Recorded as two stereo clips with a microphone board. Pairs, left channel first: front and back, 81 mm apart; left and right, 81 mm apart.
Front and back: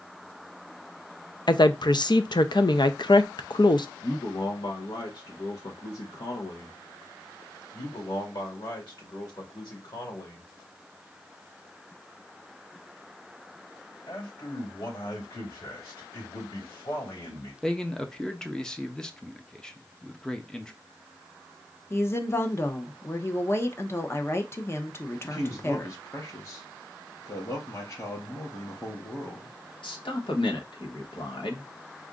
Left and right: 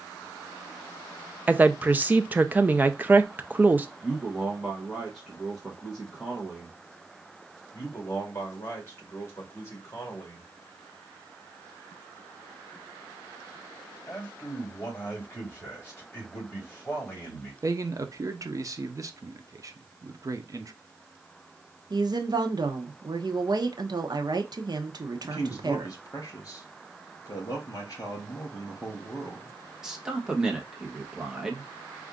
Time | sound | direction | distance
1.5 | a woman speaking | 20° right | 0.5 m
4.0 | a man speaking | 5° right | 1.0 m
7.7 | a man speaking | 30° left | 2.0 m
14.1 | a man speaking | 25° left | 3 m
17.6 | a man speaking | 80° right | 0.6 m
21.9 | a woman speaking | 60° right | 0.7 m
25.2 | a man speaking | 45° left | 2.5 m
29.8 | a man speaking | 10° right | 1.1 m